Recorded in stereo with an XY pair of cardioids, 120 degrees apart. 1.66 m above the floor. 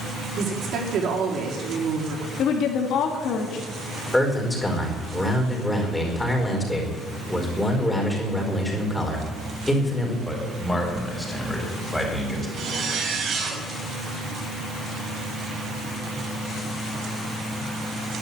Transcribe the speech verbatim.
is expected always to remove. It would give them all courage. Earth and sky, round and round the entire landscape, was one ravishing revelation of color, infinitely... But marvelous, hammered by Lincoln.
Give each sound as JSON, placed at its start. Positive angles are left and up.
{"t": 0.4, "sound": "a woman speaking", "azimuth_deg": -60, "distance_m": 4.0}
{"t": 2.4, "sound": "a woman speaking", "azimuth_deg": 70, "distance_m": 2.5}
{"t": 4.1, "sound": "a man speaking", "azimuth_deg": 10, "distance_m": 4.5}
{"t": 10.2, "sound": "a man speaking", "azimuth_deg": 10, "distance_m": 5.0}
{"t": 12.6, "sound": "a zipper", "azimuth_deg": -55, "distance_m": 4.0}